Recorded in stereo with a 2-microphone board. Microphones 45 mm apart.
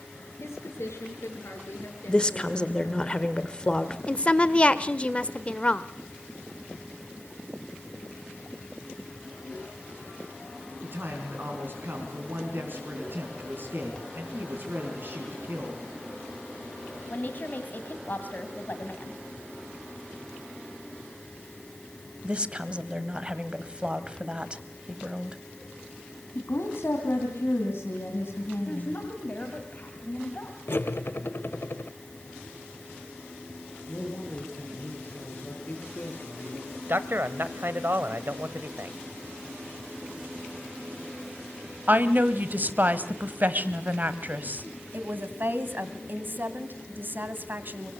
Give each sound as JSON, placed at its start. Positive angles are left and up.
{"t": 0.4, "sound": "a woman speaking", "side_deg": 80, "distance_m": 6.5}
{"t": 2.1, "sound": "a woman speaking", "side_deg": 20, "distance_m": 1.2}
{"t": 4.1, "sound": "a woman speaking", "side_deg": 25, "distance_m": 0.9}
{"t": 10.8, "sound": "a man speaking", "side_deg": -55, "distance_m": 4.5}
{"t": 17.1, "sound": "a woman speaking", "side_deg": 45, "distance_m": 2.0}
{"t": 22.2, "sound": "a woman speaking", "side_deg": -25, "distance_m": 1.8}
{"t": 26.4, "sound": "a woman speaking", "side_deg": 65, "distance_m": 3.0}
{"t": 28.7, "sound": "a woman speaking", "side_deg": 40, "distance_m": 2.5}
{"t": 30.7, "sound": "cutlery clinking", "side_deg": 55, "distance_m": 0.9}
{"t": 33.9, "sound": "a man speaking", "side_deg": 40, "distance_m": 5.5}
{"t": 36.9, "sound": "a man speaking", "side_deg": -55, "distance_m": 1.3}
{"t": 41.9, "sound": "a woman speaking", "side_deg": -40, "distance_m": 1.6}
{"t": 44.9, "sound": "a woman speaking", "side_deg": -50, "distance_m": 2.0}